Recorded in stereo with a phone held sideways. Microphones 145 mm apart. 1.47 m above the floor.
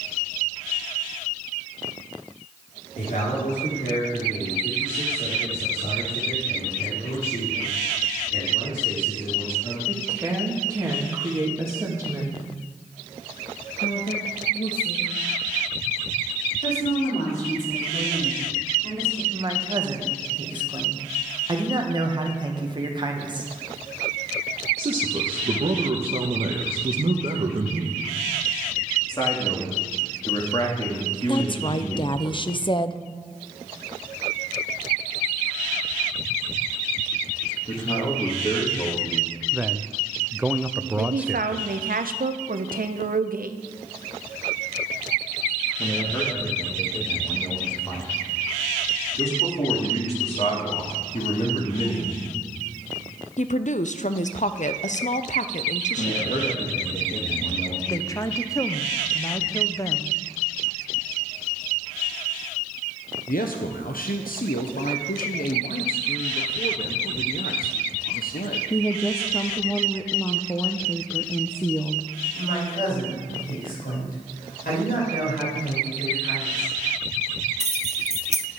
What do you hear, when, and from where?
3.0 s a man speaking: 65° left (ahead or behind), 3 m
9.9 s a woman speaking: 15° right (ahead or behind), 1.8 m
13.8 s a woman speaking: 70° left (ahead or behind), 1.8 m
16.6 s a woman speaking: 60° left (ahead or behind), 4 m
19.3 s a man speaking: 30° right (ahead or behind), 1.7 m
24.8 s a man speaking: 45° right (ahead or behind), 1.2 m
29.1 s a man speaking: 30° left (ahead or behind), 2 m
31.3 s a woman speaking: 35° left (ahead or behind), 0.5 m
37.6 s a man speaking: 35° left (ahead or behind), 2.5 m
39.5 s a man speaking: 10° right (ahead or behind), 0.6 m
41.0 s a man speaking: 80° right, 0.8 m
45.8 s a man speaking: 25° left (ahead or behind), 1.9 m
49.1 s a man speaking: 45° left (ahead or behind), 2.5 m
53.4 s a woman speaking: 55° left (ahead or behind), 0.5 m
56.0 s a man speaking: 60° left (ahead or behind), 1.6 m
57.9 s a woman speaking: 25° left (ahead or behind), 0.7 m
63.3 s a man speaking: 80° left, 0.9 m
68.7 s a woman speaking: 15° left (ahead or behind), 0.6 m
72.3 s a man speaking: 90° left, 6 m
77.6 s keys jangling: 50° right (ahead or behind), 0.8 m